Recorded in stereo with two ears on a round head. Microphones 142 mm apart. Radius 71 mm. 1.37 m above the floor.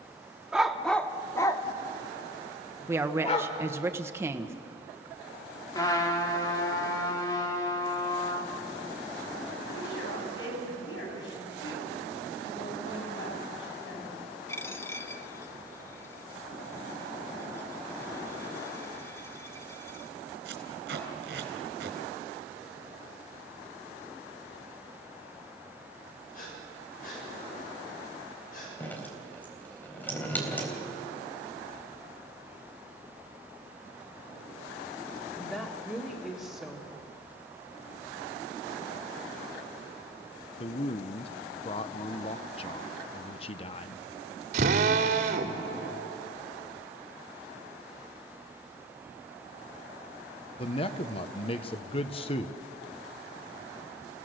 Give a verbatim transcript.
We are rich, as rich as kings. Really is so cool. The wound brought on lockjaw, in which he died. The neck of mutton makes a good soup.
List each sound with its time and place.
0.5 s a dog barking: 5° right (ahead or behind), 0.9 m; by 3.5 s 40° left (ahead or behind), 1.8 m
2.9 s a woman speaking: 15° right (ahead or behind), 1.2 m
5.8 s a trumpet: 25° left (ahead or behind), 2.5 m
9.7 s a woman speaking: 85° left, 8.5 m
14.5 s a dropped coin: 15° left (ahead or behind), 0.8 m
20.4 s tape being pulled: 80° right, 4.5 m
26.3 s breathing: 60° left (ahead or behind), 7 m
28.8 s dripping: 10° left (ahead or behind), 4 m
35.4 s a woman speaking: 5° left (ahead or behind), 1.9 m
40.6 s a man speaking: 35° left (ahead or behind), 0.6 m
44.5 s a drill: 70° right (ahead or behind), 2.5 m
50.6 s a man speaking: 35° left (ahead or behind), 1.0 m